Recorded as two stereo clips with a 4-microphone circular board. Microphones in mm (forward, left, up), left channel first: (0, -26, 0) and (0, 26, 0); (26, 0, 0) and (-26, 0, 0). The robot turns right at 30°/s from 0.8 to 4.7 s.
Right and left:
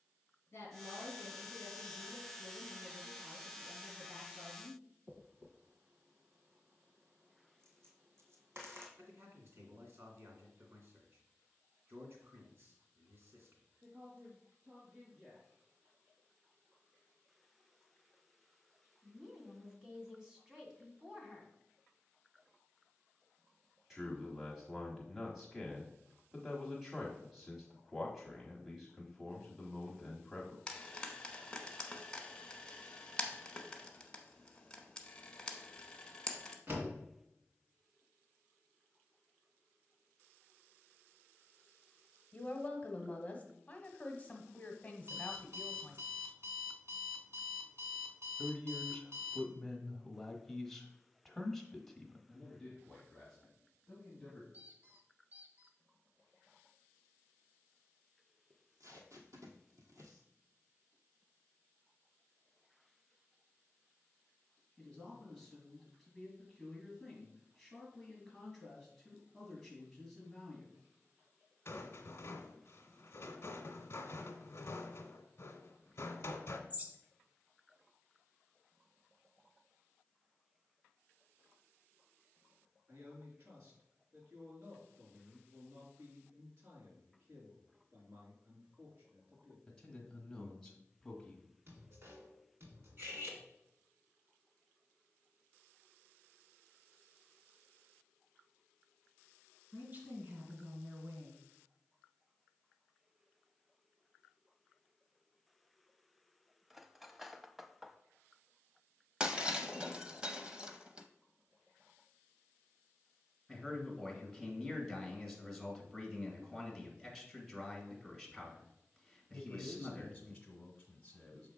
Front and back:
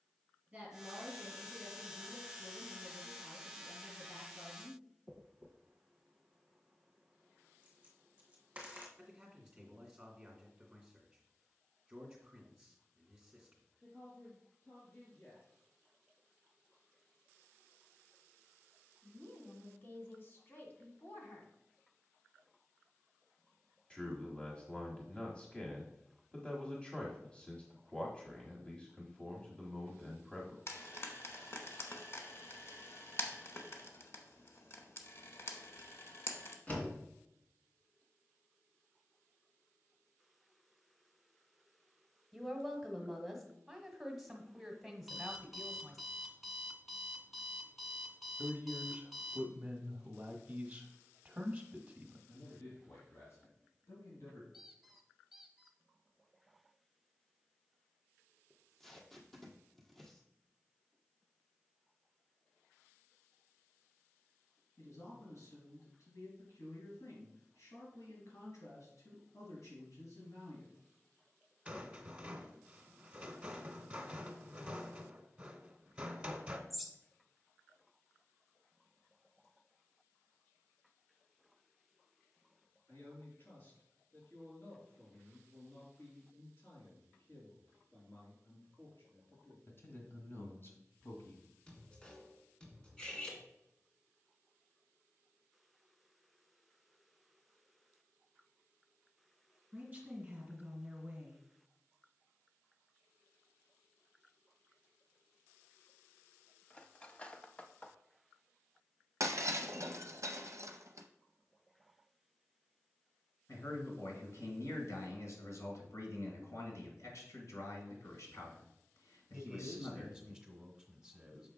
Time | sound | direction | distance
0.5 | a woman speaking | 110° right | 4 m
5.1 | a dropped coin | 115° left | 1.6 m
9.0 | a man speaking | 110° left | 2.5 m
13.8 | a woman speaking | 45° left | 3 m
19.0 | a woman speaking | 15° left | 1.8 m
23.9 | a man speaking | 10° left | 1.2 m
30.7 | frying | 20° right | 1.0 m
36.7 | a door slam | 55° left | 2 m
42.3 | a woman speaking | 90° right | 1.2 m
43.7 | a woman speaking | 100° right | 1.2 m
45.0 | an alarm clock | 90° left | 1.0 m
48.4 | a man speaking | 175° right | 1.0 m
52.3 | a man speaking | 5° right | 2 m
54.5 | a squeak | 100° left | 0.7 m
58.5 | tape being pulled | 85° left | 1.2 m
64.8 | a man speaking | 5° left | 3.5 m
71.7 | a rattle | 115° right | 0.8 m
76.7 | a bird | 95° left | 0.8 m
82.9 | a man speaking | 45° left | 3 m
89.7 | a man speaking | 10° right | 1.9 m
91.7 | a man speaking | 75° left | 1.8 m
93.0 | cutlery clinking | 70° left | 1.5 m
99.7 | a woman speaking | 120° left | 1.8 m
106.7 | cutlery clinking | 10° left | 0.5 m
109.2 | breaking glass | 155° left | 0.6 m
113.5 | a man speaking | straight ahead | 2 m
119.3 | a man speaking | 125° right | 1.2 m